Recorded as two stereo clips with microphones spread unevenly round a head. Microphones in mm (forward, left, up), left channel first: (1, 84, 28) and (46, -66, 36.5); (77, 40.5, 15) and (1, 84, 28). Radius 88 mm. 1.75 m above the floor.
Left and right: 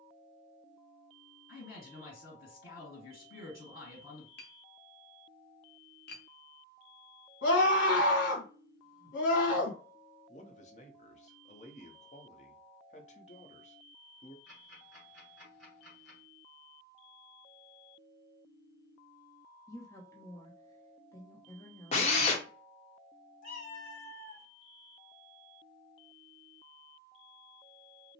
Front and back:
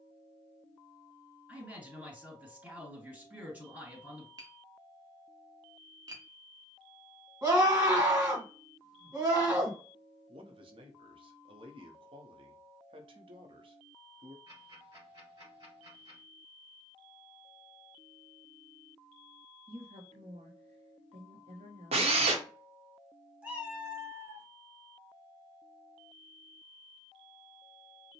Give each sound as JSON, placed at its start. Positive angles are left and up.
{"t": 1.5, "sound": "a man speaking", "azimuth_deg": 80, "distance_m": 2.5}
{"t": 4.4, "sound": "tapping", "azimuth_deg": 130, "distance_m": 0.9}
{"t": 7.4, "sound": "a scream", "azimuth_deg": 90, "distance_m": 1.7}
{"t": 10.3, "sound": "a man speaking", "azimuth_deg": 160, "distance_m": 0.7}
{"t": 14.5, "sound": "ticking", "azimuth_deg": -160, "distance_m": 2.5}
{"t": 19.7, "sound": "a woman speaking", "azimuth_deg": 180, "distance_m": 0.8}
{"t": 21.9, "sound": "a drill", "azimuth_deg": 165, "distance_m": 0.9}
{"t": 23.4, "sound": "a cat meowing", "azimuth_deg": 85, "distance_m": 1.3}